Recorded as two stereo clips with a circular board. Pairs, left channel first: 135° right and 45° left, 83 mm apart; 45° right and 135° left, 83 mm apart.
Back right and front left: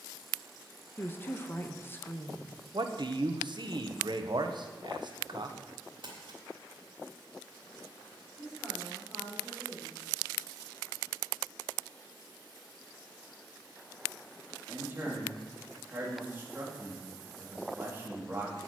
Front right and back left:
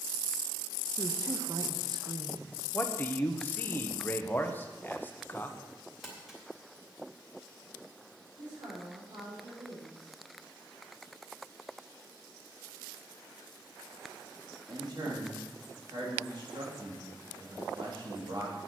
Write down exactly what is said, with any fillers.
He was too frightened to scream. What do you see, Gray Horse? asked the cock. Eternal on the leaves. In turn, the cardinal instructions of the fleshy rock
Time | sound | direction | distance
1.0 | a woman speaking | 165° left | 1.1 m
2.7 | a man speaking | 20° left | 1.1 m
6.0 | crumpling | 50° left | 3 m
8.4 | a woman speaking | 125° left | 4.5 m
14.7 | a man speaking | 110° left | 3.5 m